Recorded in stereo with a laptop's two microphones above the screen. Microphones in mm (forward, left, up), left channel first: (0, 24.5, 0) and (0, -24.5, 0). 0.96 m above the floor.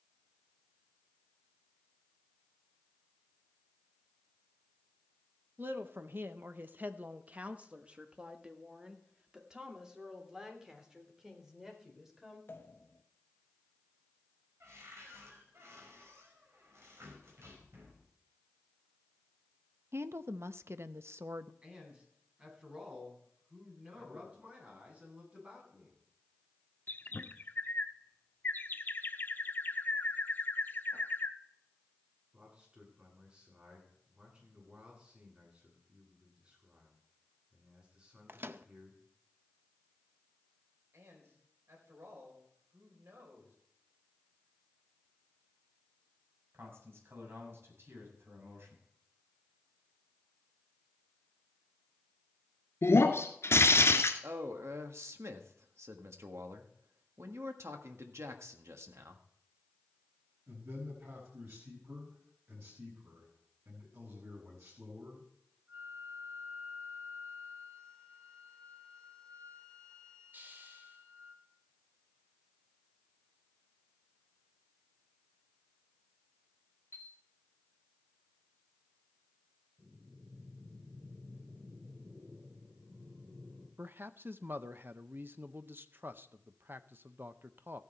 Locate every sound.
5.6 s a woman speaking: 40° right (ahead or behind), 0.8 m; by 12.4 s 10° right (ahead or behind), 4.5 m
12.5 s a pop: 55° left (ahead or behind), 1.1 m
14.6 s a cupboard door: 65° right (ahead or behind), 5 m
19.9 s a woman speaking: 60° right (ahead or behind), 0.7 m
21.6 s a man speaking: 25° right (ahead or behind), 6.5 m
24.0 s a man speaking: 30° right (ahead or behind), 8 m
26.9 s a bird: 40° left (ahead or behind), 0.8 m
32.3 s a man speaking: 25° right (ahead or behind), 10 m
38.3 s a microwave: 50° right (ahead or behind), 0.6 m
40.9 s a man speaking: 65° right (ahead or behind), 4 m
46.5 s a man speaking: 55° right (ahead or behind), 7.5 m
52.8 s breaking glass: 60° left (ahead or behind), 1.7 m
54.2 s a man speaking: 70° right (ahead or behind), 1.6 m
60.5 s a man speaking: 60° right (ahead or behind), 4.5 m
65.7 s a flute: 70° right (ahead or behind), 8.5 m
70.3 s a hiss: 40° right (ahead or behind), 3.5 m
76.9 s a chime: 65° left (ahead or behind), 1.9 m
79.8 s breathing: 65° right (ahead or behind), 4.5 m
83.8 s a man speaking: 45° right (ahead or behind), 0.6 m